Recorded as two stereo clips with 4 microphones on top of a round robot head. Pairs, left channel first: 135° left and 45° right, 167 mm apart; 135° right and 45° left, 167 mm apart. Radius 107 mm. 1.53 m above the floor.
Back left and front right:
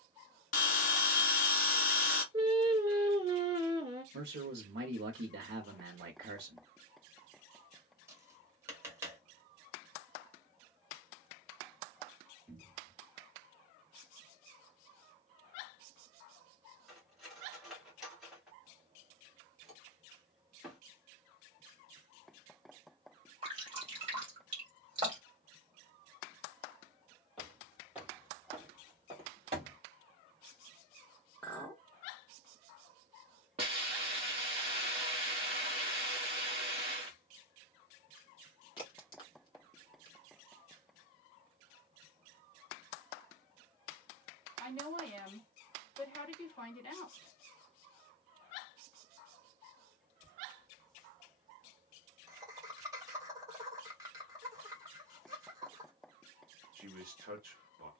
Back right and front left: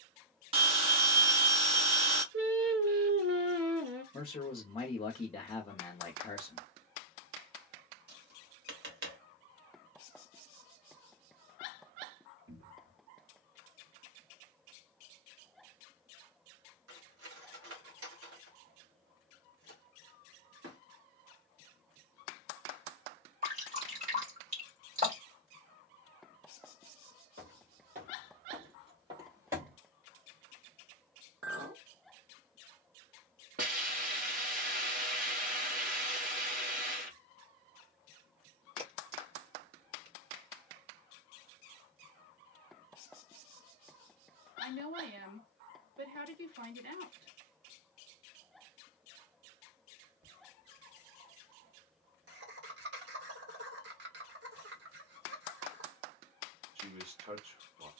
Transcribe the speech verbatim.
Mercer was mighty lucky to have a man like Carson. I know I am, but how did you find it out? She was touched by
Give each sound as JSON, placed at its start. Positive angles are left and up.
{"t": 0.5, "sound": "a bell", "azimuth_deg": 100, "distance_m": 0.6}
{"t": 2.3, "sound": "singing", "azimuth_deg": 25, "distance_m": 2.0}
{"t": 4.1, "sound": "a man speaking", "azimuth_deg": -75, "distance_m": 0.7}
{"t": 8.1, "sound": "tapping", "azimuth_deg": 30, "distance_m": 1.3}
{"t": 12.5, "sound": "a cupboard door", "azimuth_deg": 45, "distance_m": 1.4}
{"t": 16.9, "sound": "cutlery clinking", "azimuth_deg": 45, "distance_m": 1.5}
{"t": 23.4, "sound": "dripping", "azimuth_deg": 10, "distance_m": 1.6}
{"t": 27.4, "sound": "footsteps", "azimuth_deg": 45, "distance_m": 2.0}
{"t": 31.4, "sound": "a clink", "azimuth_deg": 55, "distance_m": 1.4}
{"t": 33.6, "sound": "a hiss", "azimuth_deg": 10, "distance_m": 1.0}
{"t": 38.8, "sound": "a crack", "azimuth_deg": 75, "distance_m": 1.7}
{"t": 44.6, "sound": "a woman speaking", "azimuth_deg": 75, "distance_m": 1.7}
{"t": 50.2, "sound": "laughter", "azimuth_deg": 25, "distance_m": 1.5}
{"t": 56.8, "sound": "a man speaking", "azimuth_deg": -5, "distance_m": 1.1}